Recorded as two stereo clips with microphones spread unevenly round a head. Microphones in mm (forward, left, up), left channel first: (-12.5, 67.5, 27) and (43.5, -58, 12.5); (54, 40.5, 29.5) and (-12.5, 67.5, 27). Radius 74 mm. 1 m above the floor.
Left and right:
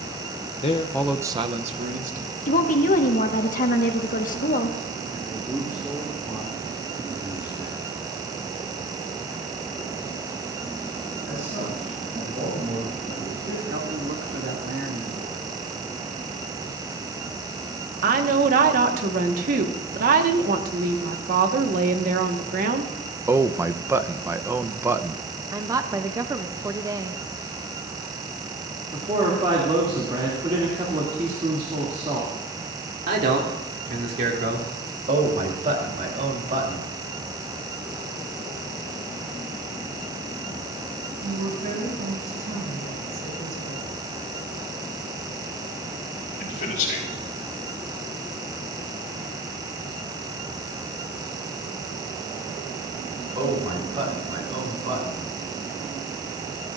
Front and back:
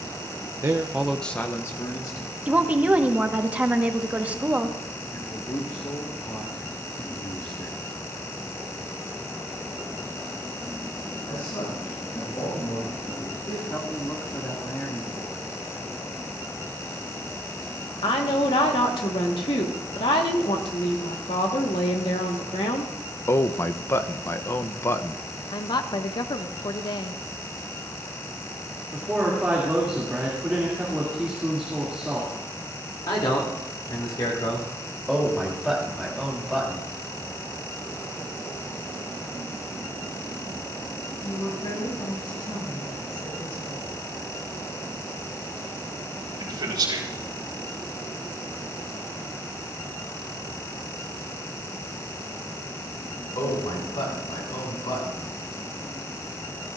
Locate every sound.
0.6 s a man speaking: 140° left, 0.6 m; by 2.3 s 65° right, 1.4 m
2.5 s a woman speaking: 95° left, 1.3 m
5.1 s a man speaking: 5° left, 2.5 m
11.3 s a man speaking: 50° right, 7 m
13.7 s a man speaking: 85° right, 2 m
18.0 s a woman speaking: 45° right, 1.5 m
23.3 s a man speaking: 20° right, 0.6 m
25.5 s a woman speaking: straight ahead, 0.7 m
28.9 s a man speaking: 120° right, 2.5 m
33.1 s a man speaking: 65° right, 2.5 m
35.1 s a man speaking: 110° right, 3 m
41.2 s a woman speaking: 40° right, 6 m
46.4 s a man speaking: 145° left, 4 m
53.4 s a man speaking: 20° right, 5.5 m